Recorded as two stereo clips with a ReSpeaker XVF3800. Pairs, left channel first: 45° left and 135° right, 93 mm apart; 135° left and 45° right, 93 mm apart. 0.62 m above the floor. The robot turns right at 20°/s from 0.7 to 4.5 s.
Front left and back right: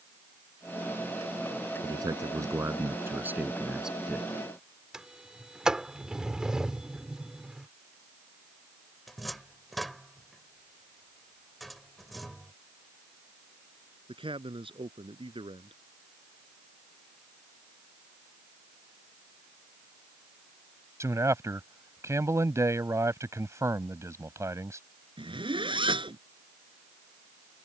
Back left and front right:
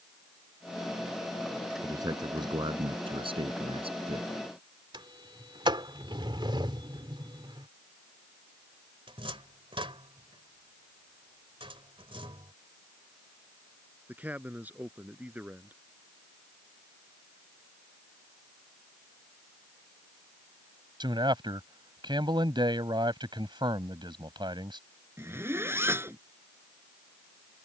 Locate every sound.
1.8 s a man speaking: 95° right; by 4.3 s 45° right
4.9 s a sliding door: 55° right
9.1 s a cupboard door: 45° right
14.1 s a man speaking: 120° right
21.0 s a man speaking: 80° right
25.2 s a zipper: 110° right